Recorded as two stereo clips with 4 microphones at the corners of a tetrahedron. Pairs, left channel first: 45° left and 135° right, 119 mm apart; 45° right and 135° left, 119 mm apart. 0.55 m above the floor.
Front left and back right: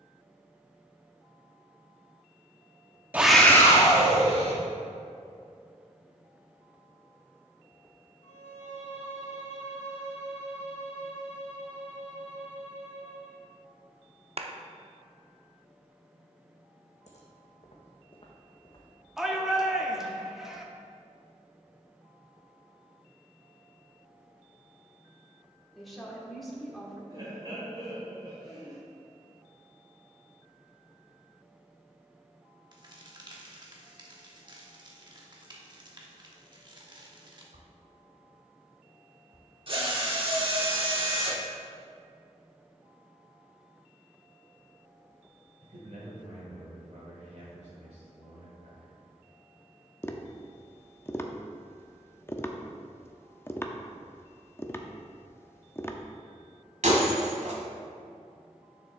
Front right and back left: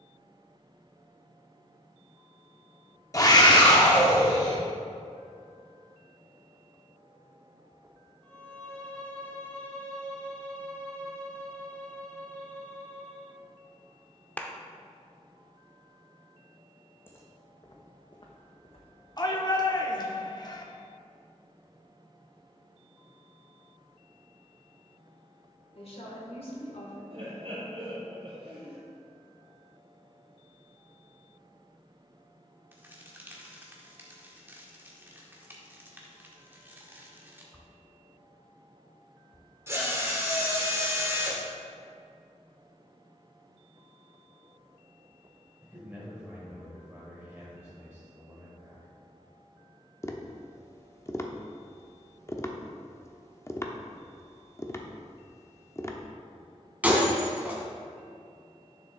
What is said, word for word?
Are you ready? They shall at least be offered before. I could never find out what my father had for snacks tomorrow night.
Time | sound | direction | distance
3.1 | a scream | 70° right | 0.6 m
8.2 | a violin | 35° left | 1.7 m
14.4 | a clap | 120° right | 0.6 m
17.1 | footsteps | 25° left | 1.9 m
19.2 | a shout | 50° right | 1.0 m
25.8 | a woman speaking | 45° right | 1.8 m
27.1 | laughter | 170° left | 2 m
32.7 | a crack | 160° right | 1.2 m
37.5 | a whoosh | 135° right | 1.4 m
39.7 | a drill | 165° right | 1.5 m
45.6 | a man speaking | 150° right | 2 m
50.0 | tapping | 5° right | 0.6 m
56.8 | breaking glass | 145° right | 1.6 m